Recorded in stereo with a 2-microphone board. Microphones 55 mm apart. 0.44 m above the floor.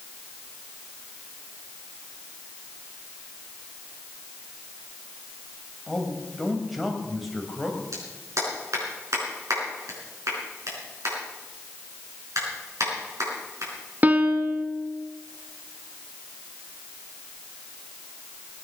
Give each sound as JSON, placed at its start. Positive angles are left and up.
{"t": 5.9, "sound": "a man speaking", "side_deg": 0, "distance_m": 2.5}
{"t": 7.9, "sound": "a clap", "side_deg": -65, "distance_m": 5.0}
{"t": 14.0, "sound": "a piano", "side_deg": -30, "distance_m": 0.9}